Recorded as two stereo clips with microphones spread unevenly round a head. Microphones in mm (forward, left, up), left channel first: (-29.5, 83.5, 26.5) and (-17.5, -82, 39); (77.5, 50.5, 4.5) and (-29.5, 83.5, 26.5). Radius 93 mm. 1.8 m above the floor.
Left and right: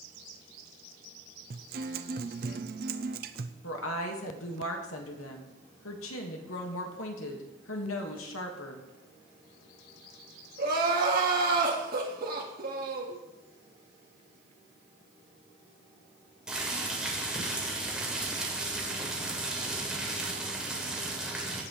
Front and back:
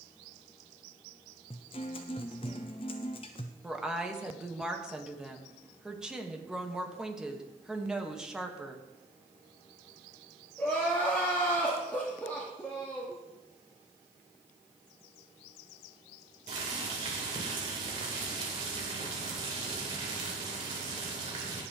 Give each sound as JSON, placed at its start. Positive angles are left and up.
{"t": 1.5, "sound": "a guitar", "azimuth_deg": -75, "distance_m": 0.5}
{"t": 3.6, "sound": "a woman speaking", "azimuth_deg": 85, "distance_m": 1.9}
{"t": 10.6, "sound": "crying", "azimuth_deg": -105, "distance_m": 1.8}
{"t": 16.5, "sound": "boiling", "azimuth_deg": -170, "distance_m": 2.5}